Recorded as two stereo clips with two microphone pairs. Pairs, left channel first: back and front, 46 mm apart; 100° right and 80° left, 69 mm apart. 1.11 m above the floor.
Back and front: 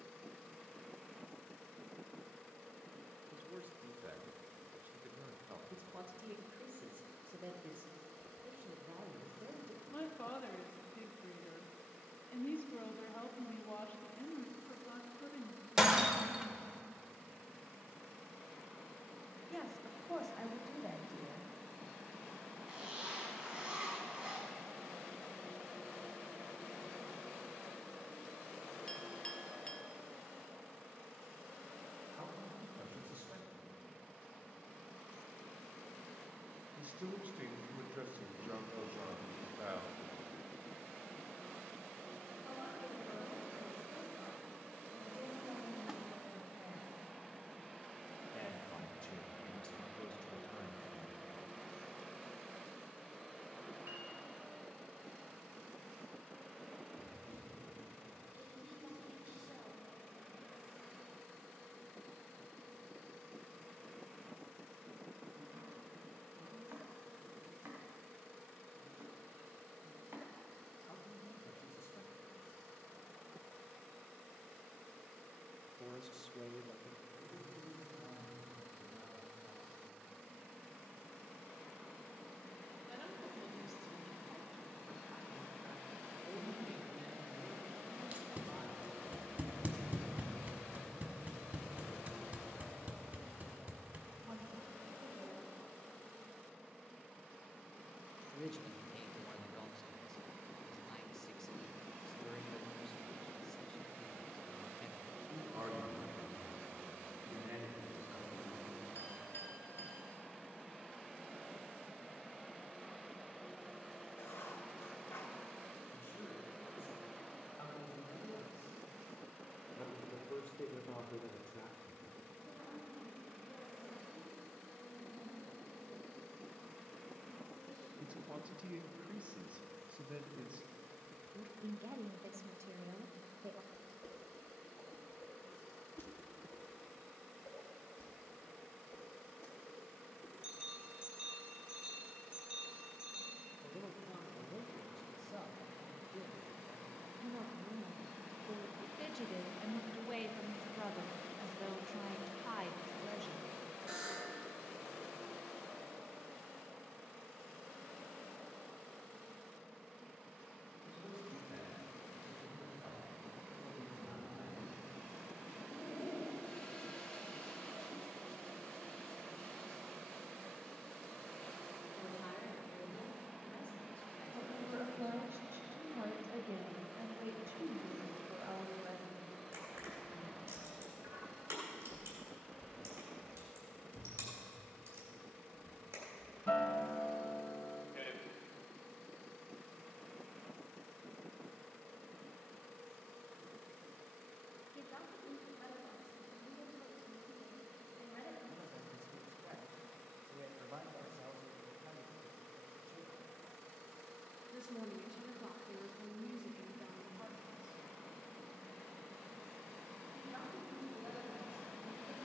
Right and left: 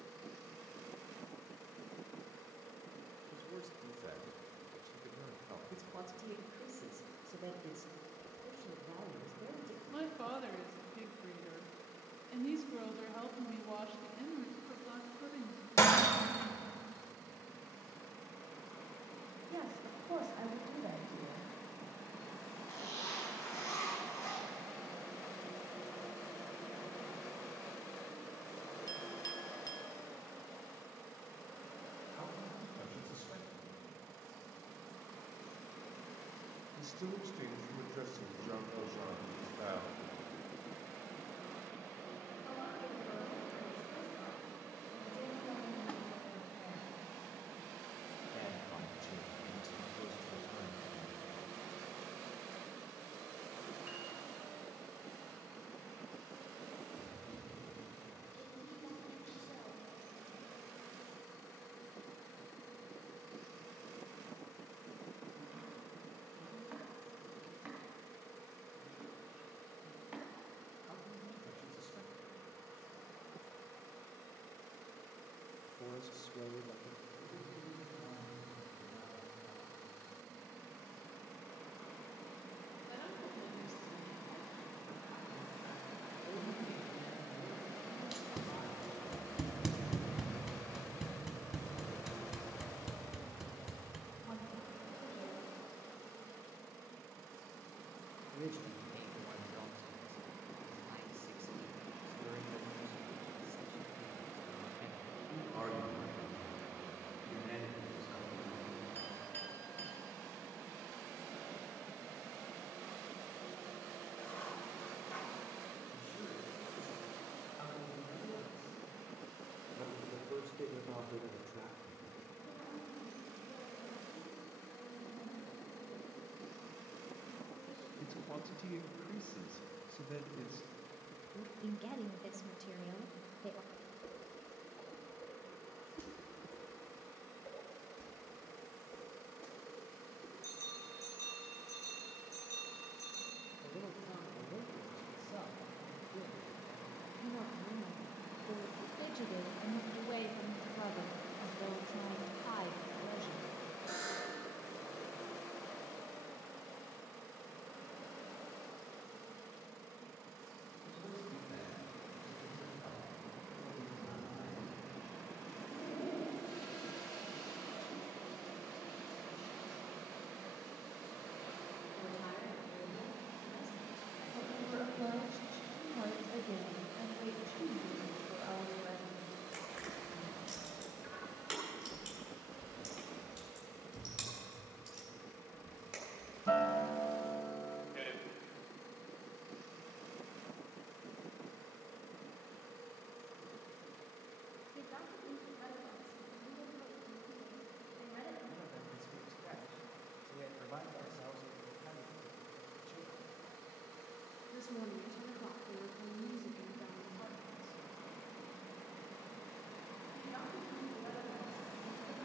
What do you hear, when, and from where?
3.3 s a man speaking: 45° left, 0.6 m
5.7 s a man speaking: 40° left, 0.9 m
9.9 s a woman speaking: 175° left, 0.7 m
15.8 s breaking glass: 70° right, 1.1 m
19.5 s a woman speaking: 90° left, 0.7 m
22.7 s a zipper: 65° right, 2.5 m
28.9 s a clink: 110° right, 0.5 m
32.1 s a man speaking: 40° right, 2.5 m
36.8 s a man speaking: 50° left, 0.8 m
42.4 s a woman speaking: 40° right, 4.5 m
45.9 s a splash: 55° right, 0.6 m
48.3 s a man speaking: 120° right, 0.8 m
53.9 s a piano: 20° left, 2.5 m
56.9 s running footsteps: 15° right, 2.5 m; by 59.4 s 60° right, 5 m
58.4 s a woman speaking: 80° right, 3.5 m
65.3 s chopping: 15° left, 1.8 m
70.8 s a man speaking: 170° left, 1.0 m
75.7 s a man speaking: 80° right, 0.6 m
77.1 s a man speaking: 65° right, 2.5 m
82.9 s a woman speaking: 85° right, 2.5 m
88.1 s tape being pulled: 5° right, 1.2 m
94.2 s a woman speaking: 35° right, 2 m
98.3 s a man speaking: 110° left, 0.7 m
105.3 s a man speaking: 15° right, 2.5 m
109.0 s a clink: 160° right, 1.8 m
114.2 s writing: 165° right, 1.5 m
115.9 s a man speaking: 155° right, 2 m
119.8 s a man speaking: 135° left, 0.7 m
122.3 s a woman speaking: 75° right, 3 m
128.0 s a man speaking: 40° right, 0.7 m
131.6 s a woman speaking: 15° right, 0.6 m
133.7 s a whoosh: 155° right, 2 m
140.4 s a bell: 65° right, 2.5 m
143.6 s a man speaking: 100° right, 1.3 m
147.0 s a woman speaking: 30° right, 0.8 m
148.8 s a woman speaking: 95° right, 0.6 m
153.9 s a buzzer: 70° right, 2.5 m
160.8 s a man speaking: 55° right, 2 m
165.6 s a toilet flushing: 115° right, 1.7 m
171.9 s a woman speaking: 125° right, 2.5 m
174.3 s a woman speaking: 30° left, 1.2 m
179.5 s crushing: straight ahead, 2.5 m
186.5 s a guitar: 135° right, 1.5 m
187.9 s a man speaking: 165° right, 0.8 m
194.8 s a woman speaking: 150° right, 2.5 m
198.5 s a man speaking: 20° right, 1.3 m
204.5 s a woman speaking: 70° right, 1.6 m
210.1 s a woman speaking: 55° right, 3.5 m